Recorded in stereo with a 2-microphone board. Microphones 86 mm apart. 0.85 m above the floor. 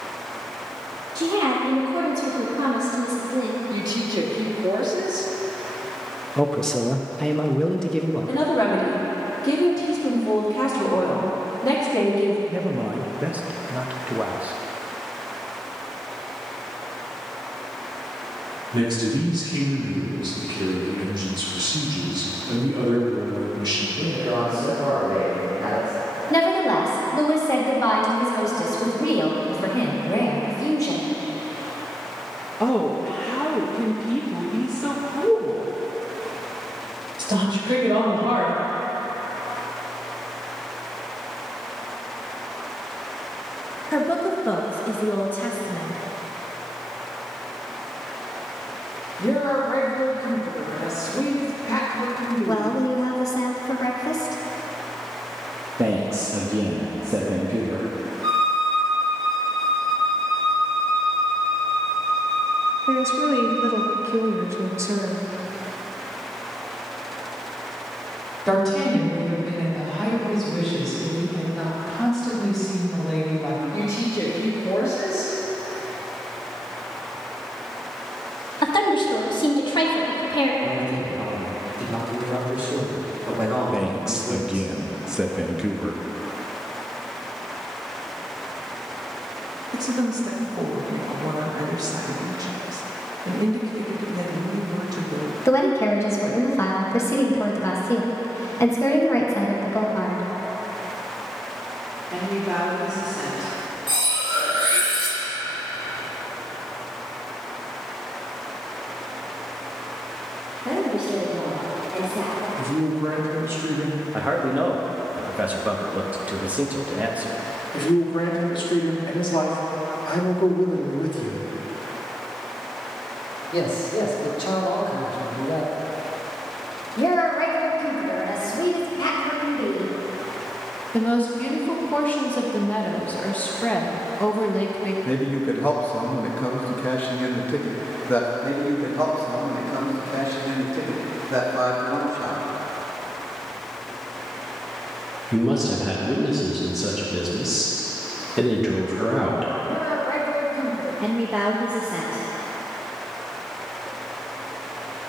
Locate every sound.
1.1 s a woman speaking: 55° right (ahead or behind), 1.4 m
3.7 s a woman speaking: 60° right (ahead or behind), 1.2 m
6.4 s a man speaking: 10° left (ahead or behind), 0.5 m
8.3 s a woman speaking: 50° left (ahead or behind), 1.7 m
12.5 s a man speaking: 20° right (ahead or behind), 0.6 m
18.7 s a man speaking: 70° right (ahead or behind), 2.5 m
24.0 s a man speaking: 80° right, 2.5 m
26.3 s a woman speaking: 45° left (ahead or behind), 1.7 m
32.6 s a woman speaking: 10° left (ahead or behind), 0.8 m
37.2 s a woman speaking: 85° right, 3 m
43.9 s a woman speaking: 25° left (ahead or behind), 0.7 m
49.2 s a woman speaking: 40° left (ahead or behind), 1.5 m
52.5 s a woman speaking: 45° left (ahead or behind), 0.6 m
55.8 s a man speaking: 40° right (ahead or behind), 0.8 m
58.2 s a violin: 55° right (ahead or behind), 1.3 m
62.9 s a woman speaking: 35° right (ahead or behind), 0.8 m
68.5 s a woman speaking: centre (ahead or behind), 2.5 m
73.7 s a woman speaking: 40° left (ahead or behind), 1.5 m
78.6 s a woman speaking: 65° left (ahead or behind), 1.2 m
80.6 s a man speaking: 20° right (ahead or behind), 2 m
83.7 s a man speaking: 10° right (ahead or behind), 0.8 m
89.7 s a woman speaking: 55° right (ahead or behind), 1.2 m
95.5 s a woman speaking: 35° left (ahead or behind), 1.0 m
102.1 s a woman speaking: 15° right (ahead or behind), 2.5 m
103.9 s cutlery clinking: 75° right (ahead or behind), 1.3 m
110.7 s a woman speaking: 15° right (ahead or behind), 1.8 m
112.6 s a man speaking: 35° right (ahead or behind), 1.6 m
114.1 s a man speaking: 20° right (ahead or behind), 0.9 m
117.7 s a man speaking: 70° left (ahead or behind), 1.3 m
123.5 s a man speaking: 80° left, 1.6 m
127.0 s a woman speaking: 60° left (ahead or behind), 1.5 m
130.9 s a woman speaking: 20° left (ahead or behind), 0.9 m
135.1 s a man speaking: 20° left (ahead or behind), 0.9 m
138.4 s a man speaking: 40° right (ahead or behind), 1.6 m
145.3 s a man speaking: 5° right (ahead or behind), 1.0 m
149.6 s a woman speaking: 40° left (ahead or behind), 1.4 m
151.0 s a woman speaking: 15° right (ahead or behind), 0.6 m